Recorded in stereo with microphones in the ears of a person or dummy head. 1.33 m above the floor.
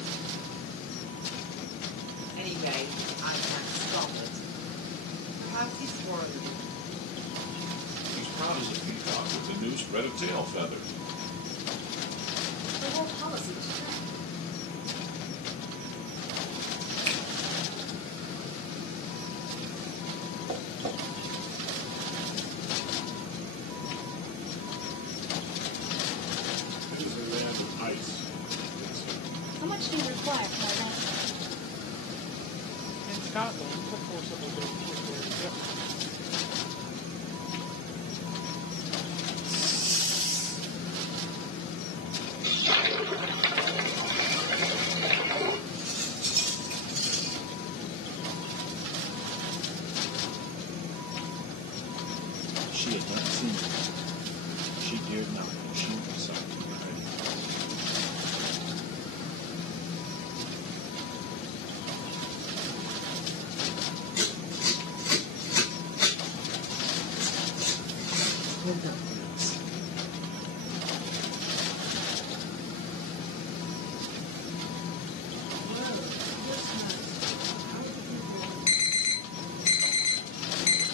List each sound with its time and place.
2.4 s a woman speaking: 85° right, 2.5 m
8.1 s a man speaking: 35° right (ahead or behind), 2.5 m
12.8 s a woman speaking: 25° right (ahead or behind), 3 m
17.1 s a finger snap: 35° right (ahead or behind), 0.8 m
20.5 s tapping: 30° right (ahead or behind), 1.7 m
26.9 s a man speaking: 75° right (ahead or behind), 1.7 m
29.6 s a woman speaking: 25° right (ahead or behind), 1.0 m
33.1 s a man speaking: 5° left (ahead or behind), 0.9 m
39.5 s a hiss: 65° right (ahead or behind), 3.5 m
42.4 s a toilet flushing: 20° right (ahead or behind), 1.2 m
45.7 s dishes clattering: 75° right (ahead or behind), 3.5 m
52.6 s a man speaking: 40° right (ahead or behind), 0.7 m
64.2 s scissors: 20° left (ahead or behind), 5.5 m
68.6 s a man speaking: 45° right (ahead or behind), 2.5 m
75.6 s a woman speaking: 60° right (ahead or behind), 1.2 m
78.7 s an alarm: 35° left (ahead or behind), 1.9 m